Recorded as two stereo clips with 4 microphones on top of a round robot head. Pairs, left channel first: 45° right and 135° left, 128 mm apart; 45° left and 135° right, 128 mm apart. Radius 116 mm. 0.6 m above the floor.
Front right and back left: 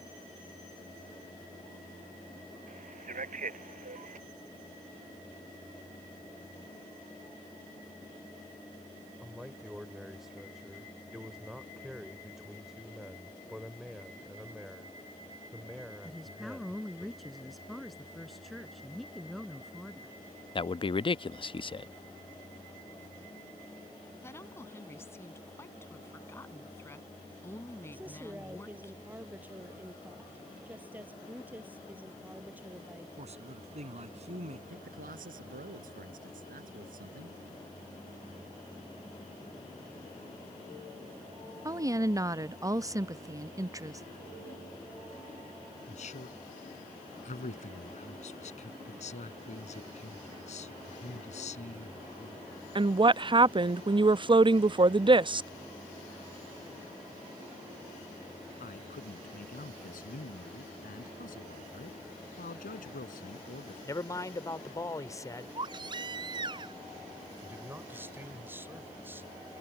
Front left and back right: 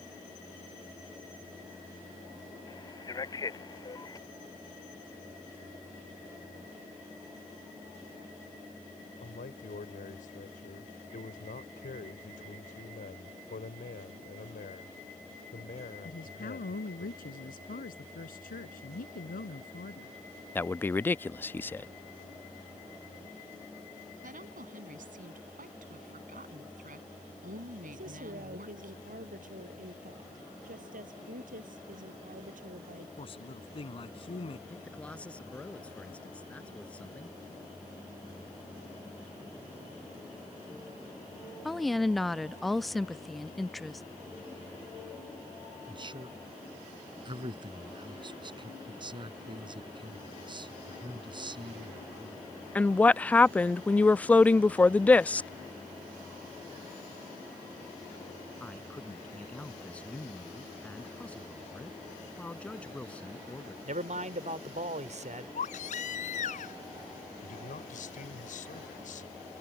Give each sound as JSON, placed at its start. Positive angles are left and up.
{"t": 2.7, "sound": "a man speaking", "azimuth_deg": 110}
{"t": 9.2, "sound": "a man speaking", "azimuth_deg": 45}
{"t": 16.1, "sound": "a woman speaking", "azimuth_deg": 45}
{"t": 20.6, "sound": "a man speaking", "azimuth_deg": -20}
{"t": 24.2, "sound": "a woman speaking", "azimuth_deg": -115}
{"t": 27.9, "sound": "a woman speaking", "azimuth_deg": -150}
{"t": 33.2, "sound": "a man speaking", "azimuth_deg": 95}
{"t": 34.7, "sound": "a man speaking", "azimuth_deg": 130}
{"t": 41.6, "sound": "a woman speaking", "azimuth_deg": 135}
{"t": 45.9, "sound": "a man speaking", "azimuth_deg": -80}
{"t": 52.8, "sound": "a woman speaking", "azimuth_deg": 120}
{"t": 58.6, "sound": "a man speaking", "azimuth_deg": -35}
{"t": 63.9, "sound": "a man speaking", "azimuth_deg": -110}
{"t": 65.5, "sound": "a baby crying", "azimuth_deg": 75}
{"t": 67.4, "sound": "a man speaking", "azimuth_deg": 60}